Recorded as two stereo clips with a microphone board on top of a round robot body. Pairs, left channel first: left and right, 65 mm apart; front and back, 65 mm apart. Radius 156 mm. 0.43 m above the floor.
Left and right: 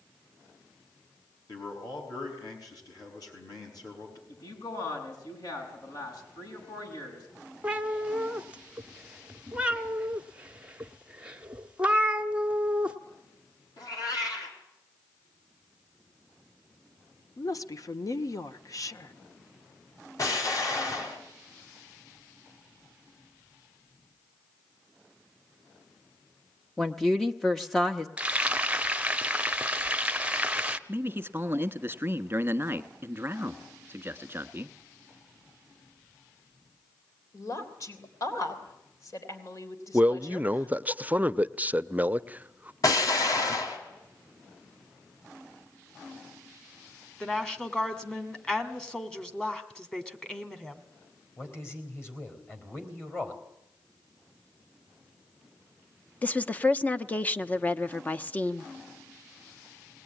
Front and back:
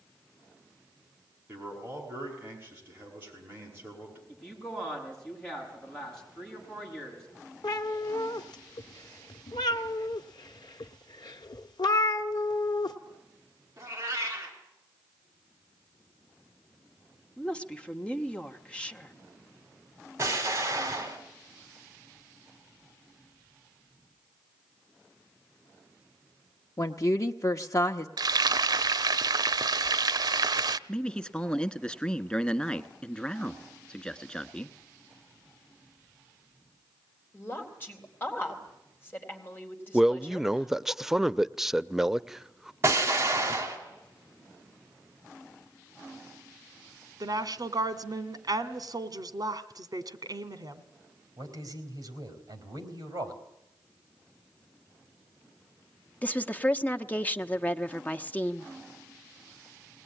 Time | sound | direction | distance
1.5 | a man speaking | 115° left | 5.5 m
4.3 | a woman speaking | 85° left | 7 m
7.6 | a cat meowing | 15° right | 1.0 m
13.8 | a cat meowing | 120° left | 4 m
17.4 | a woman speaking | 75° left | 1.3 m
20.2 | an explosion | 130° left | 4 m
26.8 | a woman speaking | 10° left | 1.1 m
28.2 | frying | 160° right | 0.6 m
30.9 | a man speaking | 65° right | 1.4 m
37.3 | a woman speaking | 60° left | 4 m
39.9 | a man speaking | 100° right | 0.7 m
42.8 | an explosion | 125° left | 2 m
47.2 | a woman speaking | 165° left | 2 m
51.4 | a man speaking | 145° left | 4 m
56.2 | a woman speaking | 45° left | 1.0 m